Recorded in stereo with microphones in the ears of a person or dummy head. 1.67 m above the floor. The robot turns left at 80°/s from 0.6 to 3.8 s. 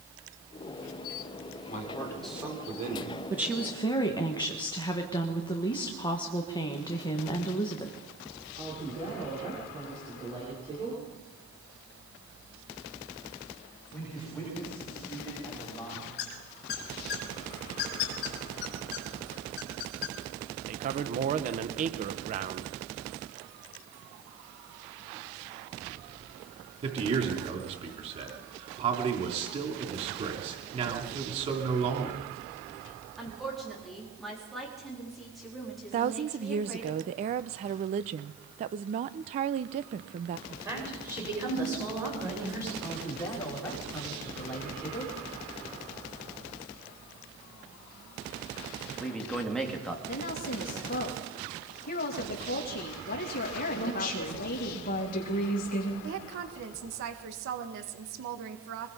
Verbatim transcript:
My heart sunk within me. But she was very anxious to have it done with the least possible pain to him and Elizabeth. Altogether, however, promised a delighted Tibble. When his witness is sleeping at the lodge. They covered more than an acre of ground. Fifty years ago, the speaker said, poverty was still a disgrace. Now it was so no longer. Unfortunately, my slight tendency to rheumatism. Thousands of years ago, the Arabs had a religion that was not entirely different from that. In fact, she becomes a small opera in her song. I'll do that, all right, Mister Delighted. I believe he's going to make it, Doctor. Then I'll send a scroll. Heroes of the Colchi, what is your errand about this lady? By degrees given. We had confidence in Cypher's sullenness and smoldering froth,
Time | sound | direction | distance
1.7 | a man speaking | 45° left | 4 m
3.3 | a woman speaking | 160° right | 1.5 m
8.6 | a woman speaking | 30° right (ahead or behind) | 6 m
13.9 | a man speaking | 10° left (ahead or behind) | 9 m
16.2 | a squeak | 45° left (ahead or behind) | 2.5 m
20.7 | a man speaking | 45° right (ahead or behind) | 1.4 m
26.8 | a man speaking | 35° right (ahead or behind) | 3.5 m
33.2 | a woman speaking | centre (ahead or behind) | 4.5 m
35.9 | a woman speaking | 30° right (ahead or behind) | 0.7 m
40.5 | a woman speaking | 15° right (ahead or behind) | 7.5 m
42.8 | a woman speaking | 10° left (ahead or behind) | 5.5 m
48.8 | a man speaking | centre (ahead or behind) | 2.5 m
50.1 | a woman speaking | 50° left (ahead or behind) | 2.5 m
53.8 | a woman speaking | 45° left (ahead or behind) | 3 m
56.0 | a woman speaking | 65° right (ahead or behind) | 1.8 m